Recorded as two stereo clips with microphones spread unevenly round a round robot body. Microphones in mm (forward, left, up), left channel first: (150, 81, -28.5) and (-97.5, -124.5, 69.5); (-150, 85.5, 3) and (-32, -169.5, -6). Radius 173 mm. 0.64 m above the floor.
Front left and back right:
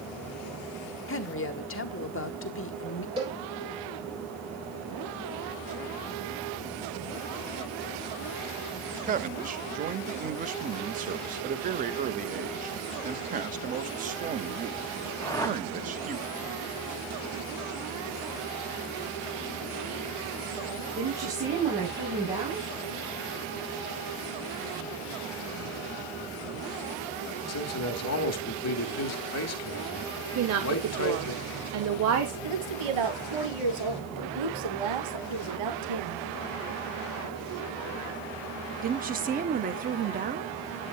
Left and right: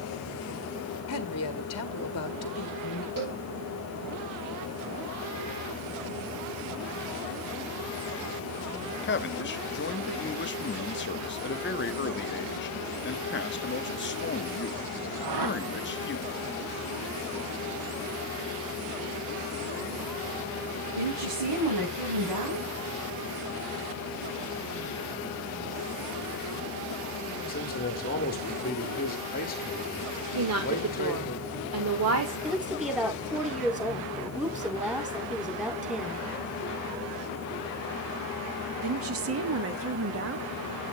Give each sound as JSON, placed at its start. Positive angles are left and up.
{"t": 1.1, "sound": "a woman speaking", "azimuth_deg": 75, "distance_m": 1.2}
{"t": 3.2, "sound": "a cowbell", "azimuth_deg": -70, "distance_m": 7.5}
{"t": 9.0, "sound": "a man speaking", "azimuth_deg": 145, "distance_m": 1.1}
{"t": 15.2, "sound": "a whoosh", "azimuth_deg": -40, "distance_m": 2.5}
{"t": 20.9, "sound": "a woman speaking", "azimuth_deg": -70, "distance_m": 5.0}
{"t": 27.5, "sound": "a man speaking", "azimuth_deg": 50, "distance_m": 1.7}
{"t": 30.4, "sound": "a woman speaking", "azimuth_deg": -90, "distance_m": 1.9}
{"t": 32.4, "sound": "a woman speaking", "azimuth_deg": -150, "distance_m": 5.0}
{"t": 38.8, "sound": "a woman speaking", "azimuth_deg": -65, "distance_m": 1.5}